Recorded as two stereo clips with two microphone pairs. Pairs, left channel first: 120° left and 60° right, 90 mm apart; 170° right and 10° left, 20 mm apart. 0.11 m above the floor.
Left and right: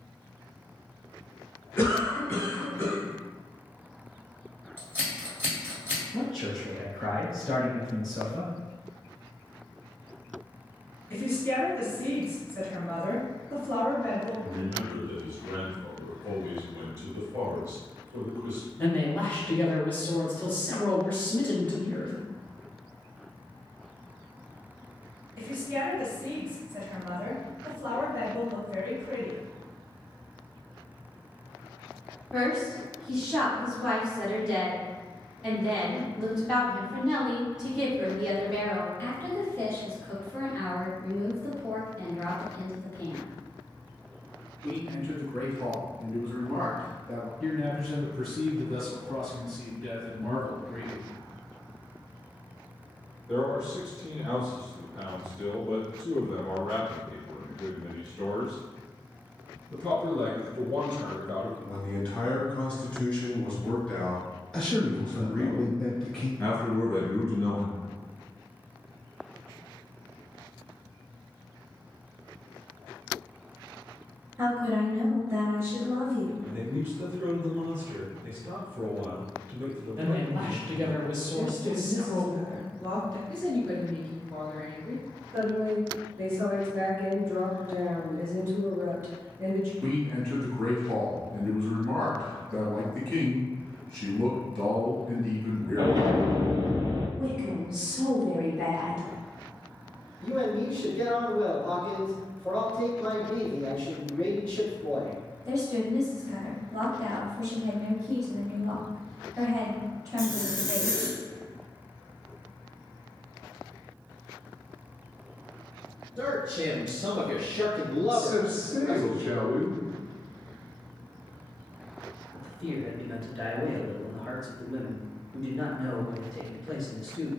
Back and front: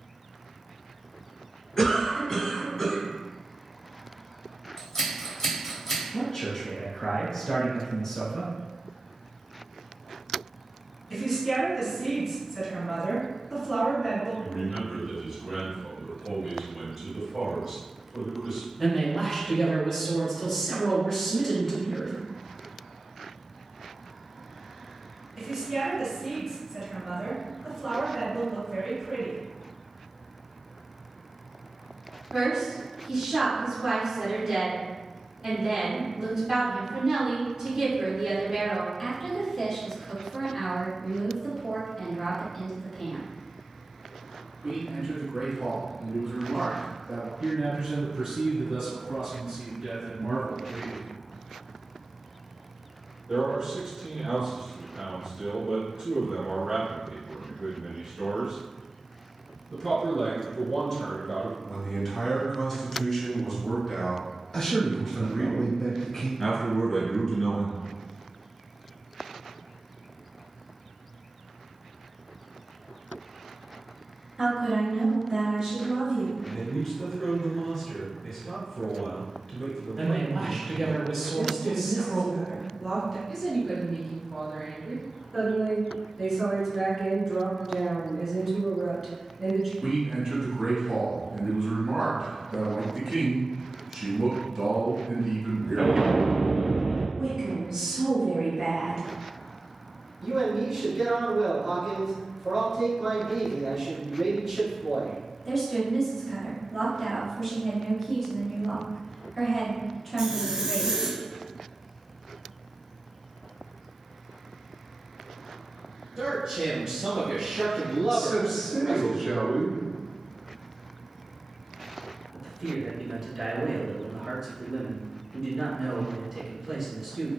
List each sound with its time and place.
1.8 s a cough: 150° left, 1.3 m
4.8 s scissors: 105° right, 1.3 m
6.1 s a man speaking: 140° right, 1.3 m
11.1 s a woman speaking: 100° left, 1.2 m
14.4 s a man speaking: 30° right, 1.5 m
18.8 s a man speaking: 125° left, 1.1 m
25.4 s a woman speaking: 40° right, 1.6 m
32.3 s a woman speaking: 10° left, 1.8 m
39.0 s a woman speaking: 125° left, 1.1 m
44.6 s a man speaking: 10° left, 1.6 m
47.4 s a man speaking: 25° left, 1.8 m
53.3 s a man speaking: 10° left, 1.2 m
59.7 s a man speaking: 155° left, 1.7 m
61.6 s a man speaking: 150° left, 1.2 m
64.5 s a man speaking: 165° right, 1.1 m
66.4 s a man speaking: 155° left, 1.6 m
74.4 s a woman speaking: 20° right, 1.6 m
76.4 s a man speaking: 105° right, 1.7 m
79.9 s a man speaking: 45° right, 1.3 m
81.3 s a woman speaking: 95° left, 1.1 m
83.3 s a woman speaking: 160° left, 1.1 m
85.3 s a woman speaking: 40° right, 1.3 m
89.8 s a man speaking: 40° left, 1.5 m
95.8 s an explosion: 30° right, 0.7 m
97.2 s a woman speaking: 10° left, 1.9 m
100.2 s a man speaking: 95° left, 1.2 m
105.5 s a woman speaking: 80° right, 1.4 m
110.2 s a zipper: 60° left, 0.9 m
116.2 s a man speaking: 10° left, 1.5 m
118.1 s a man speaking: 60° right, 1.2 m
122.3 s a man speaking: 25° left, 1.1 m